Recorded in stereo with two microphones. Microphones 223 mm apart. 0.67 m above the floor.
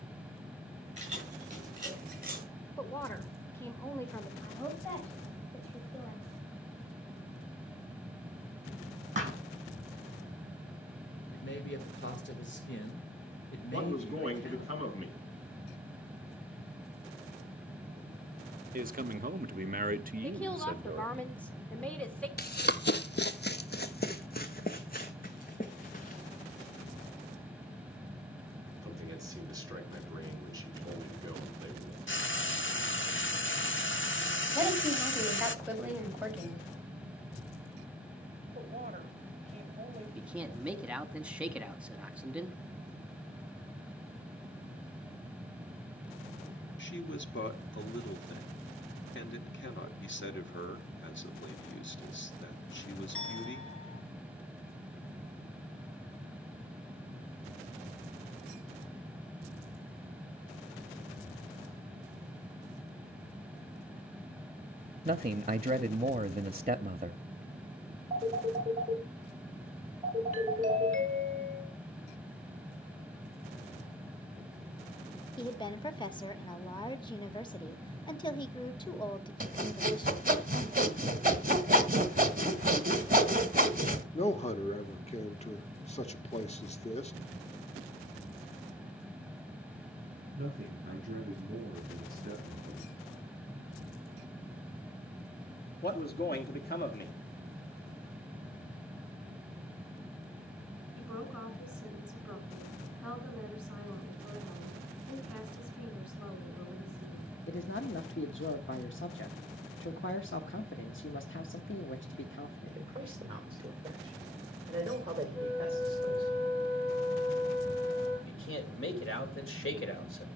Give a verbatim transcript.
But water came only from the ground. I hope that's what you're doing. It may be at the cost of his skin. It may what was going to become of me? He is coming home to be married to you. They killed off the garments and made it thick. Something had seemed to strike my brain when she told me to go and play with it. What if he's happy without squibbling and quirking? But water can't only... If you can't make it out, then shake it out, said Oxenden. She was but a little thing, and it cannot be said of her, as of Lady Eustace, that she was a beauty. Nothing I dreaded more than a stepmother. He had been a professor in a large university until he grew too old to keep the position. No hunter ever came to such a place as this. Nothing I dreaded more than a stepmother. What was going to become of me? He broke off his sentence abruptly, held the letter silently for a moment, and passed his finger slowly over the seal. It is not enough to be absorbed by your subject. To acquire self-confidence, you must have something in which to be confident. The priest amounts to a fashion, and I know how that he best slays. If you can't make it out, then shake it out, said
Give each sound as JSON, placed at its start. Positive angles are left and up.
{"t": 1.0, "sound": "keys jangling", "side_deg": -30, "distance_m": 7.5}
{"t": 2.8, "sound": "a woman speaking", "side_deg": 10, "distance_m": 1.9}
{"t": 4.4, "sound": "a woman speaking", "side_deg": 10, "distance_m": 4.5}
{"t": 9.2, "sound": "a thud", "side_deg": -35, "distance_m": 5.5}
{"t": 11.3, "sound": "a man speaking", "side_deg": 55, "distance_m": 2.0}
{"t": 13.7, "sound": "a man speaking", "side_deg": 85, "distance_m": 5.0}
{"t": 18.7, "sound": "a man speaking", "side_deg": -40, "distance_m": 0.8}
{"t": 20.2, "sound": "a woman speaking", "side_deg": 5, "distance_m": 2.0}
{"t": 22.4, "sound": "running footsteps", "side_deg": 45, "distance_m": 0.9}
{"t": 28.8, "sound": "a man speaking", "side_deg": -15, "distance_m": 6.5}
{"t": 32.1, "sound": "frying", "side_deg": 60, "distance_m": 1.0}
{"t": 34.5, "sound": "a woman speaking", "side_deg": -5, "distance_m": 4.5}
{"t": 38.5, "sound": "a woman speaking", "side_deg": -30, "distance_m": 3.0}
{"t": 40.1, "sound": "a man speaking", "side_deg": -5, "distance_m": 1.3}
{"t": 46.8, "sound": "a man speaking", "side_deg": 55, "distance_m": 1.6}
{"t": 53.1, "sound": "a clink", "side_deg": 70, "distance_m": 5.0}
{"t": 65.0, "sound": "a man speaking", "side_deg": -30, "distance_m": 0.7}
{"t": 68.1, "sound": "a phone ringing", "side_deg": -25, "distance_m": 9.0}
{"t": 70.3, "sound": "a doorbell", "side_deg": -35, "distance_m": 2.5}
{"t": 75.4, "sound": "a woman speaking", "side_deg": 20, "distance_m": 1.2}
{"t": 79.4, "sound": "sawing", "side_deg": -40, "distance_m": 1.6}
{"t": 84.1, "sound": "a man speaking", "side_deg": 30, "distance_m": 1.2}
{"t": 90.4, "sound": "a man speaking", "side_deg": -40, "distance_m": 7.0}
{"t": 95.8, "sound": "a man speaking", "side_deg": 45, "distance_m": 1.7}
{"t": 101.0, "sound": "a woman speaking", "side_deg": -5, "distance_m": 8.0}
{"t": 107.5, "sound": "a man speaking", "side_deg": 65, "distance_m": 1.1}
{"t": 112.7, "sound": "a man speaking", "side_deg": -25, "distance_m": 3.0}
{"t": 115.3, "sound": "a flute", "side_deg": -10, "distance_m": 9.0}
{"t": 118.3, "sound": "a man speaking", "side_deg": 75, "distance_m": 3.5}